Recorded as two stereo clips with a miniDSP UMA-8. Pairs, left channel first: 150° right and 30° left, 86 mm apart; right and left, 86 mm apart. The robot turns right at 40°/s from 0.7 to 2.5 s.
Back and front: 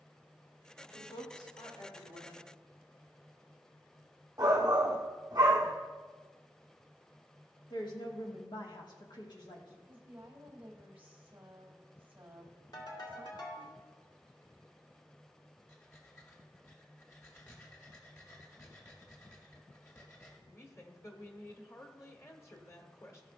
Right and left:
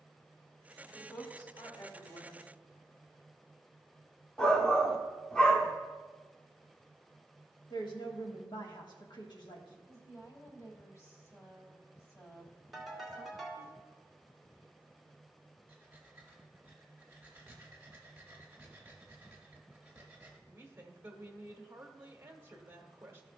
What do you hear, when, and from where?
0.9 s a woman speaking: 150° right, 2.5 m; by 2.5 s 90° right, 2.5 m
4.4 s a shout: 10° right, 1.0 m
7.7 s a woman speaking: 120° right, 1.7 m
9.9 s a woman speaking: 40° right, 2.5 m
12.7 s a ringtone: straight behind, 2 m
15.7 s breathing: 155° left, 1.9 m
20.5 s a woman speaking: 155° left, 1.4 m